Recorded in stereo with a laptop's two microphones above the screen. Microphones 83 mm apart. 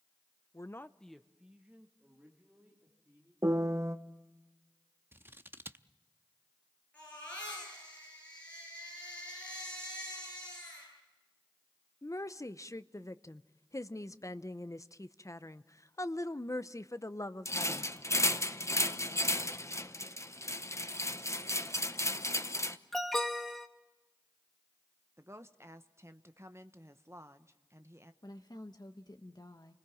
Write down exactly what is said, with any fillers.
Were not the Ephesians originally Ephesians? Mercy, shrieked the victim, his knees bending and his teeth chattering. A little mercy for the love of heaven. The ghost asked him to come into his lodge, and he... When I found Toby didn't die,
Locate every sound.
0.5 s a man speaking: 35° left (ahead or behind), 0.6 m; by 3.3 s 20° right (ahead or behind), 3.5 m
3.4 s a piano: 40° right (ahead or behind), 0.9 m
5.1 s scissors: 25° right (ahead or behind), 0.5 m
6.9 s a baby crying: 15° left (ahead or behind), 9.5 m
12.0 s a woman speaking: 40° left (ahead or behind), 0.6 m
17.4 s a rattle: 35° left (ahead or behind), 0.9 m
22.9 s an alarm: centre (ahead or behind), 1.9 m
25.2 s a woman speaking: 35° right (ahead or behind), 0.7 m
28.2 s a woman speaking: 55° left (ahead or behind), 1.1 m